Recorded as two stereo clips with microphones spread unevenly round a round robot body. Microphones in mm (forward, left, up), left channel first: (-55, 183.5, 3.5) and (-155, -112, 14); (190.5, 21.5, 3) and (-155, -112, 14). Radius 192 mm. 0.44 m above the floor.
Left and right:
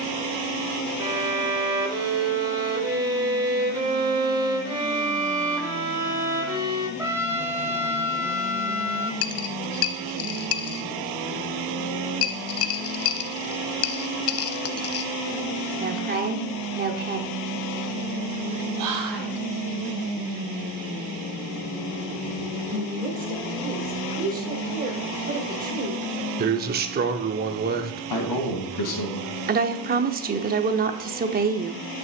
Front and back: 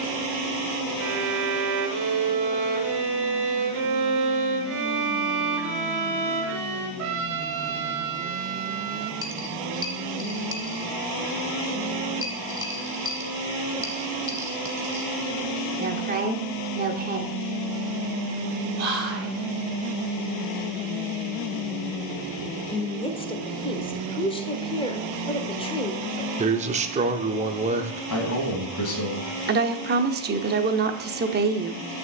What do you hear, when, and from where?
1.0 s a violin: 175° left, 1.8 m
7.0 s a trumpet: 170° left, 1.1 m
9.2 s a dropped coin: 120° left, 0.7 m
15.8 s a woman speaking: 120° right, 1.4 m
18.8 s whispering: 100° right, 3 m
22.7 s a woman speaking: 50° right, 1.2 m
26.4 s a man speaking: 105° right, 0.8 m
28.1 s a man speaking: 75° left, 2.5 m
29.5 s a woman speaking: 130° right, 0.7 m